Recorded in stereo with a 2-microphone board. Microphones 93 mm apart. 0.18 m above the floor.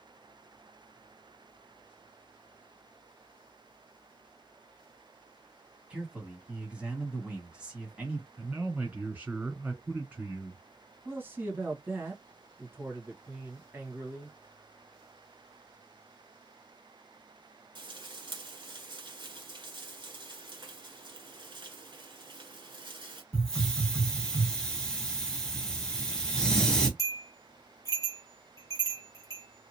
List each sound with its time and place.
5.9 s a man speaking: 10° right (ahead or behind), 1.6 m
8.4 s a man speaking: 15° right (ahead or behind), 2.5 m
11.1 s a man speaking: 20° right (ahead or behind), 1.4 m
17.8 s frying: 55° right (ahead or behind), 1.5 m
23.3 s a hiss: 10° left (ahead or behind), 1.4 m
27.0 s a bell: 35° left (ahead or behind), 1.5 m